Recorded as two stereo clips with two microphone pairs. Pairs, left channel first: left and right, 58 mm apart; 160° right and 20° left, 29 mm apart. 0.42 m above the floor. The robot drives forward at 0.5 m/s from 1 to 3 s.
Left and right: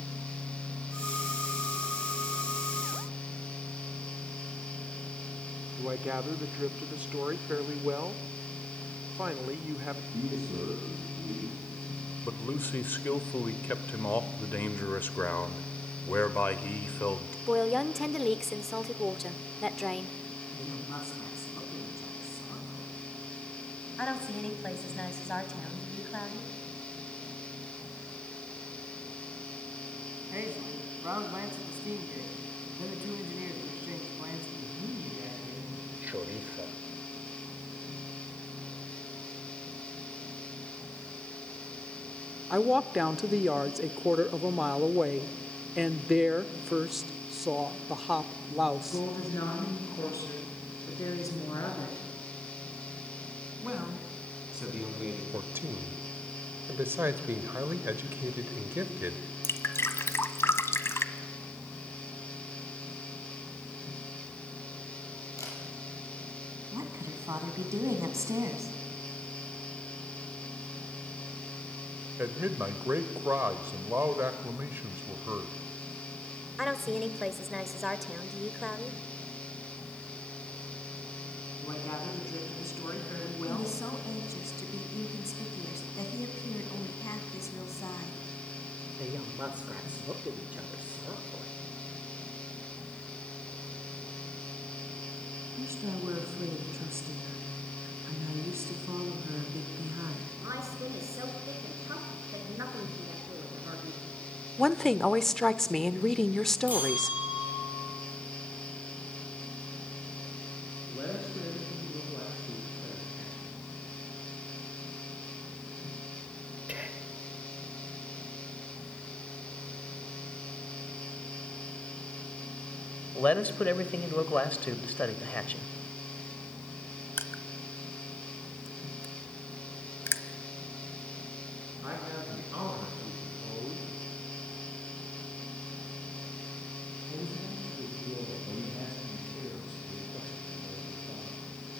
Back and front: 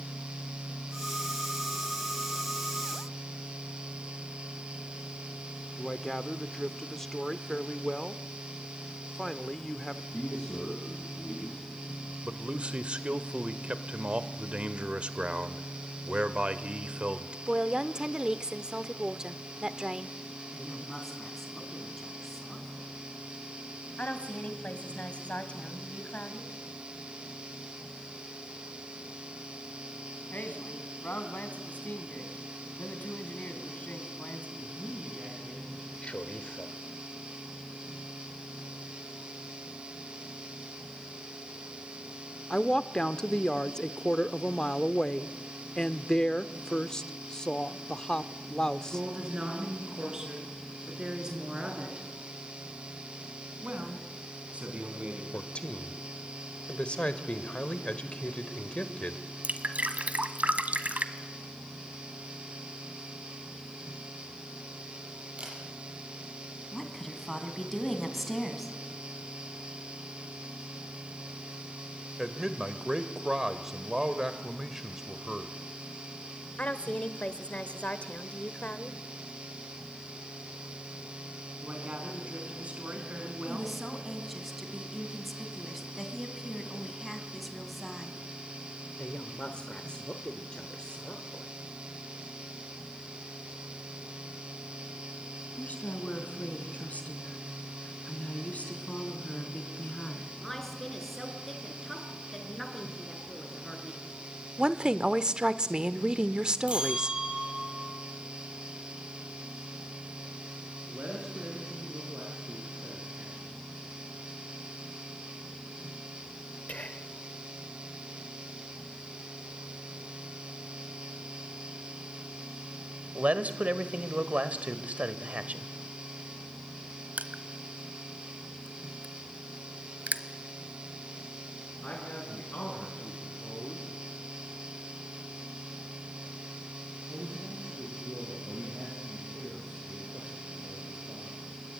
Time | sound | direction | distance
5.8 | a man speaking | 100° right | 0.9 m
10.1 | a man speaking | 100° right | 4 m
12.2 | a man speaking | 55° left | 1.3 m
17.5 | a woman speaking | 5° left | 0.8 m
20.5 | a woman speaking | 125° left | 3.5 m
24.0 | a woman speaking | 170° left | 3 m
30.3 | a man speaking | 140° right | 3 m
34.6 | a man speaking | 30° right | 4.5 m
36.0 | a man speaking | 130° right | 1.4 m
42.5 | a woman speaking | 160° right | 0.8 m
48.9 | a woman speaking | 90° left | 6 m
53.6 | a man speaking | 15° right | 4 m
55.3 | a man speaking | 120° right | 1.6 m
59.4 | dripping | 55° left | 1.4 m
65.4 | a camera shutter | 70° left | 8.5 m
66.7 | a woman speaking | 70° right | 3.5 m
72.2 | a man speaking | 50° right | 1.3 m
76.6 | a woman speaking | 175° right | 1.4 m
81.6 | a man speaking | 65° left | 5 m
83.5 | a woman speaking | 115° left | 3 m
89.0 | a woman speaking | 140° right | 1.6 m
95.5 | a woman speaking | 125° right | 4 m
100.4 | a woman speaking | 70° right | 5 m
104.6 | a woman speaking | 15° left | 0.8 m
106.7 | a bell | 30° right | 7 m
110.9 | a man speaking | 25° left | 5.5 m
116.7 | whispering | 145° right | 1.2 m
123.2 | a man speaking | 35° left | 1.4 m
127.2 | crushing | 50° left | 1.0 m
131.8 | a man speaking | 135° right | 5.5 m
137.1 | a man speaking | straight ahead | 8.5 m